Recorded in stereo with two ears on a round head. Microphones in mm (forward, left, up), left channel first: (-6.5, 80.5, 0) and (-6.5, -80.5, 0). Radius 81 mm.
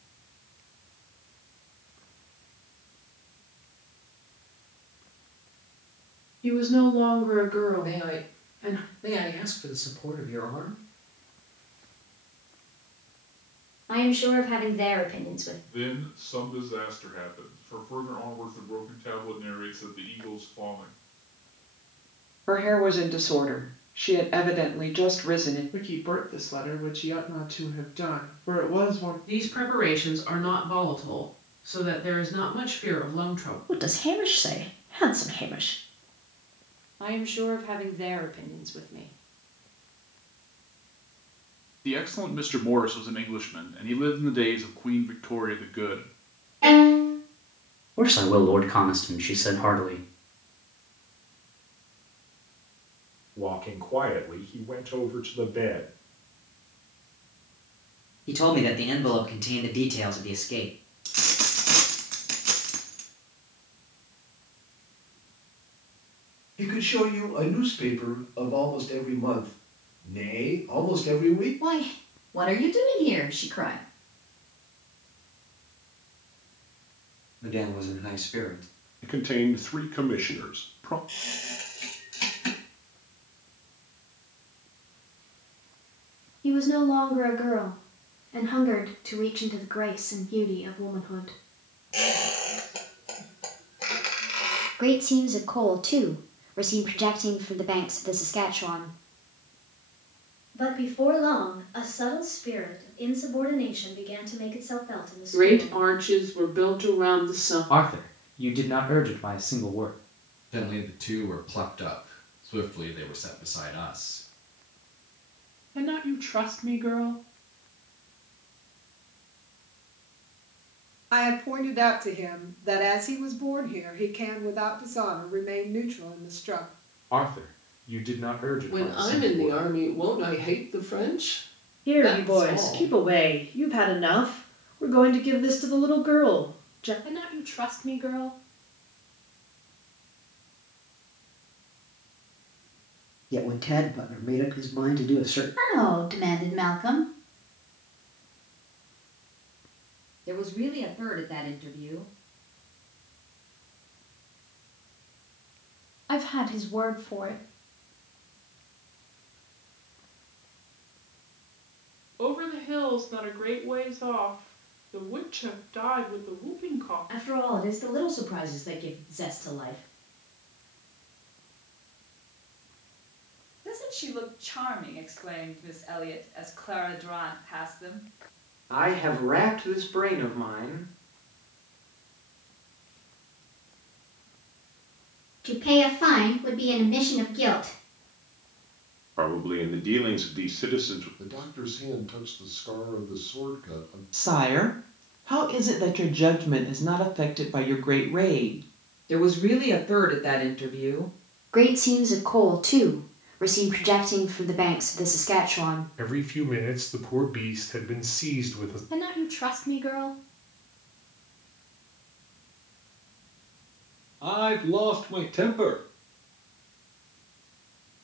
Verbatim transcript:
He was no longer a girl. May I, and may I ask for the support of your arm? I am sure of having their opinions with. Then some disaster happens. For further onwards, the broken tablet narrates that the eagle's falling. Her hair was in disorder. She had evidently just risen. Ricky burnt this letter, which he ought not to have done, for it was one. These preparations are not volatile, so that there is not much fear of lung trouble. What does Hamish say? Handsome Hamish. I am sure of having their opinions with me. The excellent Mister Morris was an Englishman, and he lived in the days of Queen Victoria the Good. Of course I will, Lord Coniston, she said heartily. Walking quietly, he went over to the bed. He told me that the envelope contained the details of the escape. He could show you a newspaper of almost every month. Nay, almost every week. Why, what are you doing here? She cried. Madame was in high spirits. It contained three commissioners. Pro He was no longer a girl, and hungered to reach into the grace and beauty of womanhood. Great seams of coal, too, were seen projecting from the banks of the Saskatchewan. But before long, a subtle spirit of insubordination began to make itself felt in the school. Great arches were built around the sun. Arthur, you did not urge it by a single word. Suddenly the two were plucked up. Swiftly they were set beside us. Cannot you trust me, girl? I had pointed out to him that as he was born here, he can, without dishonor, remain neutral in the struggle. Arthur, you did not urge it. When I'm in the army, won't I hate the French? Here, That's you boys, all. Keep away. You've had enough. We're going to give this to the little girl. Cannot you trust me, girl? Yet when Tad Butler made up his mind to do a certain... Oh, demanded Malcolm. There was really a third at that interview. I've had his word for it. Over the hills, not a great ways off, the woodchuck died with the whooping cough. After all, it is the little surprises that give zest to life. Doesn't she look charming? Exclaimed Miss Elliot as Clara Durrant passed them. I have racked this brain of mine to pay a fine would be an admission of guilt. Probably in the dealings of these citizens. The doctor's hand touched the scar of the sword cut. Sire, how is it that your judgment is not affected by your great raid? There was really a third at that interview. Great seams of coal, too, were seen projecting from the banks of the Saskatchewan. Every few minutes the poor beast had been seized with a... Cannot you trust me, girl? I've lost my temper.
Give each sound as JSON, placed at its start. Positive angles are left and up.
{"t": 6.4, "sound": "a woman speaking", "side_deg": 65, "distance_m": 2.0}
{"t": 7.8, "sound": "a man speaking", "side_deg": 15, "distance_m": 1.1}
{"t": 13.9, "sound": "a woman speaking", "side_deg": 45, "distance_m": 1.5}
{"t": 15.7, "sound": "a man speaking", "side_deg": 45, "distance_m": 1.8}
{"t": 22.5, "sound": "a woman speaking", "side_deg": 10, "distance_m": 0.8}
{"t": 25.7, "sound": "a woman speaking", "side_deg": 35, "distance_m": 0.8}
{"t": 29.3, "sound": "a woman speaking", "side_deg": 65, "distance_m": 2.5}
{"t": 33.7, "sound": "a woman speaking", "side_deg": -10, "distance_m": 0.7}
{"t": 37.0, "sound": "a woman speaking", "side_deg": -30, "distance_m": 0.8}
{"t": 41.9, "sound": "a man speaking", "side_deg": 5, "distance_m": 0.7}
{"t": 46.6, "sound": "a violin", "side_deg": -20, "distance_m": 1.3}
{"t": 48.0, "sound": "a man speaking", "side_deg": 5, "distance_m": 1.0}
{"t": 53.4, "sound": "a man speaking", "side_deg": -15, "distance_m": 1.5}
{"t": 58.3, "sound": "a man speaking", "side_deg": 40, "distance_m": 0.9}
{"t": 61.0, "sound": "a dropped coin", "side_deg": -50, "distance_m": 0.7}
{"t": 66.6, "sound": "a man speaking", "side_deg": 40, "distance_m": 1.8}
{"t": 71.6, "sound": "a woman speaking", "side_deg": 65, "distance_m": 1.3}
{"t": 77.4, "sound": "a man speaking", "side_deg": 65, "distance_m": 1.8}
{"t": 79.0, "sound": "a man speaking", "side_deg": 10, "distance_m": 0.6}
{"t": 81.1, "sound": "a squeak", "side_deg": 75, "distance_m": 2.0}
{"t": 86.4, "sound": "a woman speaking", "side_deg": 35, "distance_m": 0.7}
{"t": 91.9, "sound": "a squeak", "side_deg": 30, "distance_m": 0.9}
{"t": 94.8, "sound": "a woman speaking", "side_deg": -25, "distance_m": 0.6}
{"t": 100.5, "sound": "a woman speaking", "side_deg": 50, "distance_m": 2.0}
{"t": 105.3, "sound": "a woman speaking", "side_deg": -40, "distance_m": 1.2}
{"t": 107.7, "sound": "a man speaking", "side_deg": 25, "distance_m": 0.7}
{"t": 110.5, "sound": "a man speaking", "side_deg": 65, "distance_m": 2.0}
{"t": 115.8, "sound": "a woman speaking", "side_deg": -30, "distance_m": 0.8}
{"t": 121.1, "sound": "a woman speaking", "side_deg": -40, "distance_m": 0.8}
{"t": 127.1, "sound": "a man speaking", "side_deg": 25, "distance_m": 1.0}
{"t": 128.7, "sound": "a woman speaking", "side_deg": 40, "distance_m": 1.2}
{"t": 131.9, "sound": "a woman speaking", "side_deg": 30, "distance_m": 0.8}
{"t": 137.0, "sound": "a woman speaking", "side_deg": 30, "distance_m": 1.2}
{"t": 143.3, "sound": "a man speaking", "side_deg": 20, "distance_m": 0.8}
{"t": 145.6, "sound": "a woman speaking", "side_deg": 0, "distance_m": 1.5}
{"t": 150.3, "sound": "a woman speaking", "side_deg": -30, "distance_m": 1.0}
{"t": 156.1, "sound": "a woman speaking", "side_deg": 25, "distance_m": 0.7}
{"t": 162.2, "sound": "a woman speaking", "side_deg": -45, "distance_m": 1.0}
{"t": 167.1, "sound": "a woman speaking", "side_deg": 55, "distance_m": 1.2}
{"t": 173.7, "sound": "a woman speaking", "side_deg": 0, "distance_m": 1.4}
{"t": 178.7, "sound": "a man speaking", "side_deg": -45, "distance_m": 1.1}
{"t": 185.4, "sound": "a woman speaking", "side_deg": 45, "distance_m": 1.7}
{"t": 189.2, "sound": "a man speaking", "side_deg": -20, "distance_m": 0.6}
{"t": 191.2, "sound": "a man speaking", "side_deg": -25, "distance_m": 1.0}
{"t": 194.1, "sound": "a woman speaking", "side_deg": -25, "distance_m": 0.8}
{"t": 199.1, "sound": "a woman speaking", "side_deg": 45, "distance_m": 1.6}
{"t": 201.5, "sound": "a woman speaking", "side_deg": -15, "distance_m": 0.8}
{"t": 206.0, "sound": "a man speaking", "side_deg": 0, "distance_m": 0.9}
{"t": 208.9, "sound": "a woman speaking", "side_deg": 20, "distance_m": 0.8}
{"t": 214.2, "sound": "a man speaking", "side_deg": -20, "distance_m": 1.2}